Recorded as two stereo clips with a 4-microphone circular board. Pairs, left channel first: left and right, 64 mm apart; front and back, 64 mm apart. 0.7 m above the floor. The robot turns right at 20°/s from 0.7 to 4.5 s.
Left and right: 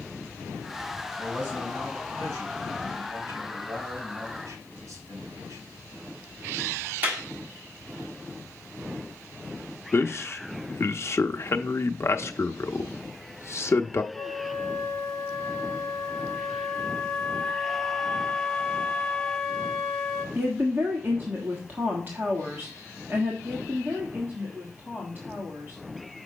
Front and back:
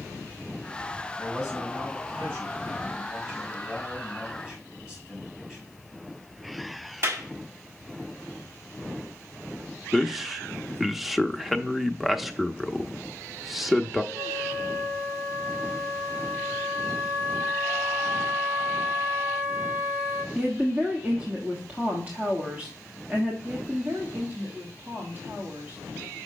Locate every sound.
1.2 s a man speaking: 165° right, 5 m; by 5.7 s 100° right, 5 m
7.0 s a clap: 145° right, 1.4 m
9.9 s a man speaking: 95° left, 0.6 m
14.1 s a flute: 170° left, 1.1 m
20.4 s a woman speaking: 125° right, 1.2 m
23.4 s a woman speaking: 140° right, 1.5 m